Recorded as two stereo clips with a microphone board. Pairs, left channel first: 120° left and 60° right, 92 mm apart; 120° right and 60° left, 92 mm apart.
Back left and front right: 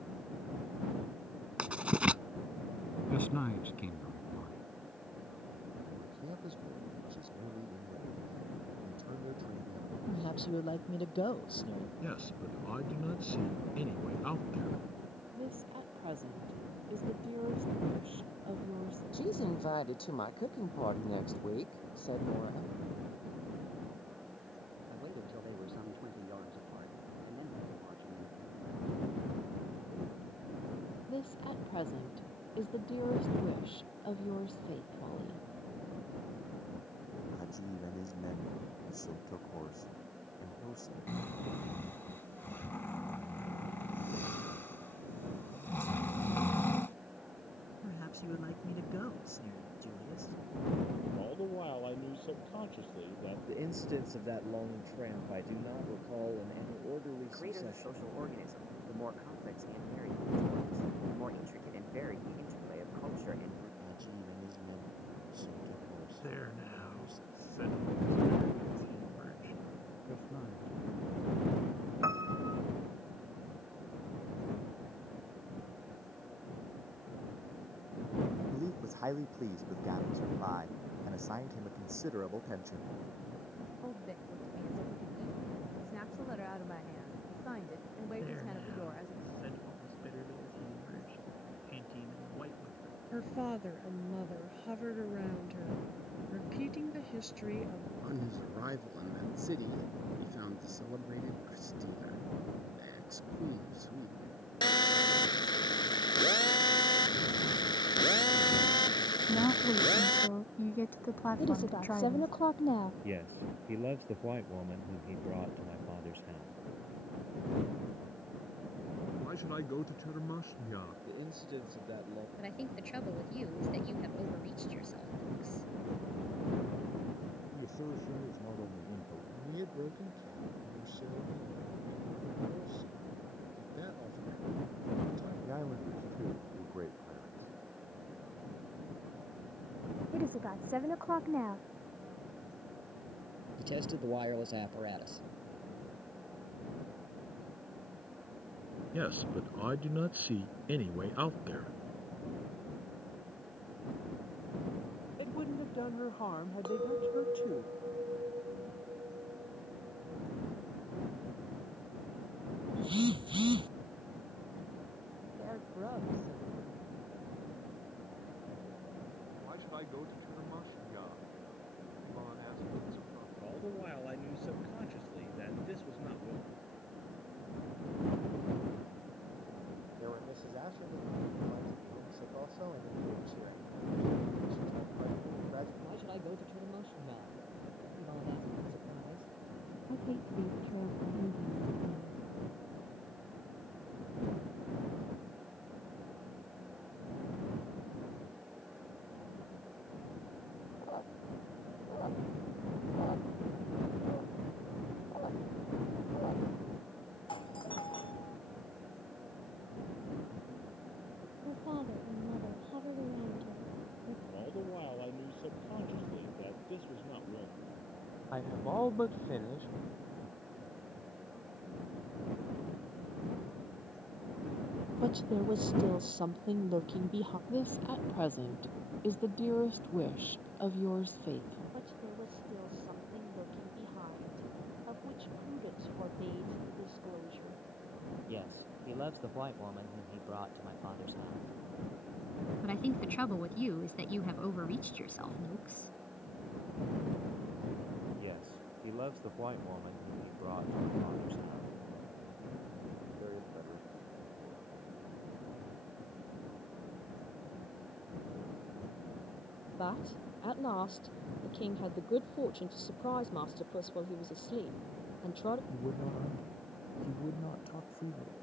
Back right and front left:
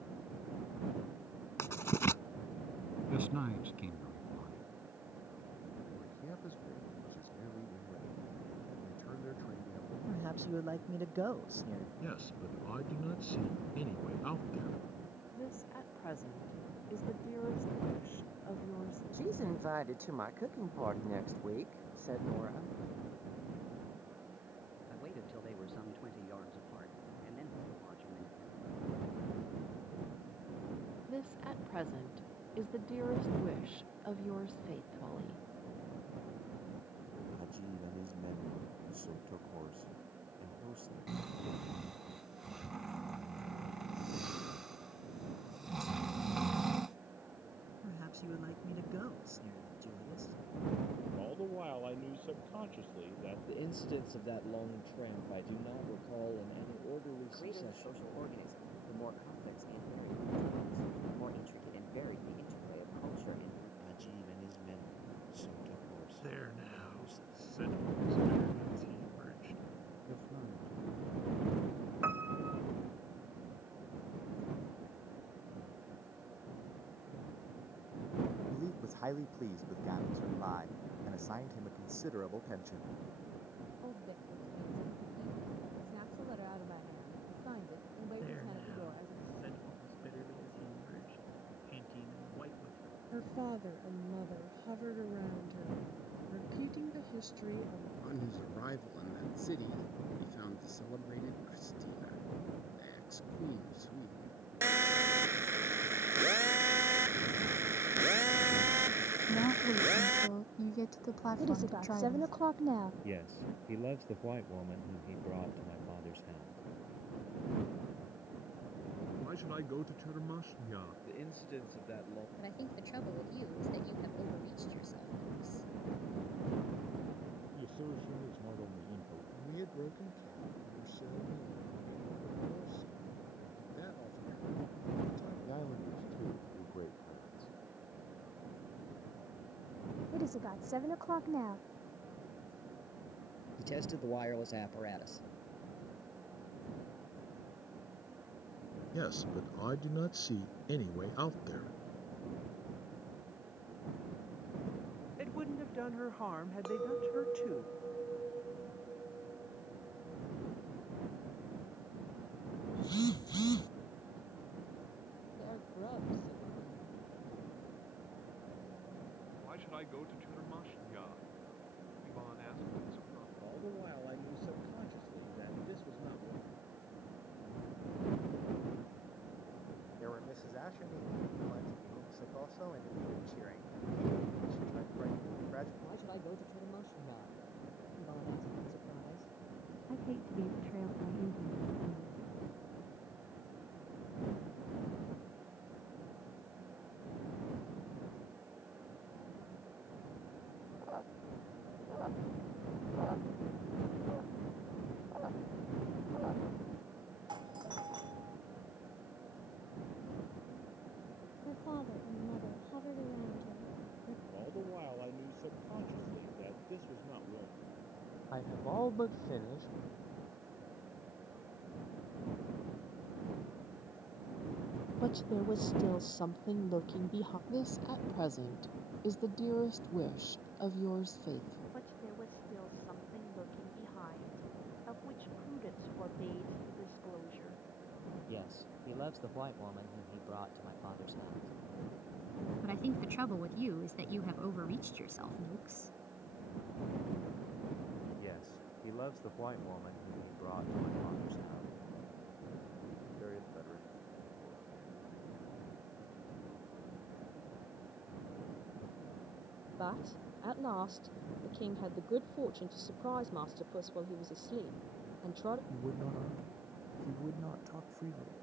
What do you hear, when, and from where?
1.6 s writing: 120° right
3.1 s a man speaking: 90° left
6.0 s a man speaking: 50° right
10.1 s a man speaking: 125° left
12.0 s a man speaking: straight behind
15.3 s a woman speaking: 55° right
19.1 s a woman speaking: 125° left
24.9 s a man speaking: 25° right
31.1 s a woman speaking: 140° left
37.3 s a man speaking: 70° left
41.1 s snoring: 140° left
47.8 s a man speaking: 85° left
51.1 s a man speaking: 135° left
53.5 s a man speaking: 110° right
57.2 s a man speaking: 125° right
63.8 s a man speaking: 30° right
66.2 s a man speaking: 155° left
70.1 s a man speaking: 50° left
72.0 s a piano: 5° right
78.5 s a man speaking: straight ahead
83.8 s a woman speaking: 35° left
88.2 s a man speaking: 175° right
93.1 s a woman speaking: 25° left
98.0 s a man speaking: 90° right
104.6 s a phone buzzing: 115° left
109.3 s a woman speaking: 170° right
111.4 s a woman speaking: 100° left
113.0 s a man speaking: straight ahead
119.2 s a man speaking: 90° left
121.0 s a man speaking: 50° right
122.4 s a woman speaking: 160° right
127.5 s a man speaking: 70° left
129.3 s a man speaking: 85° right
135.4 s a man speaking: 125° right
140.1 s a woman speaking: 10° left
143.6 s a man speaking: 75° right
148.9 s a man speaking: 125° right
155.2 s a woman speaking: 140° left
156.7 s a clink: 35° right
162.8 s a phone buzzing: 80° right
165.4 s a woman speaking: 125° right
169.4 s a man speaking: 15° right
173.4 s a man speaking: 35° left
180.0 s a man speaking: 40° right
185.8 s a man speaking: 75° right
189.9 s a woman speaking: 135° left
200.8 s a squeak: 140° left
207.3 s a doorbell: 95° left
211.4 s a woman speaking: 75° right
214.3 s a man speaking: 115° left
218.3 s a man speaking: 170° right
225.0 s a woman speaking: 80° right
227.5 s a woman speaking: 170° right
231.7 s a woman speaking: 50° right
238.3 s a man speaking: 5° left
242.6 s a woman speaking: 70° left
248.2 s a man speaking: 80° right
253.2 s a man speaking: 30° right
259.8 s a man speaking: 100° left
265.7 s a man speaking: 115° left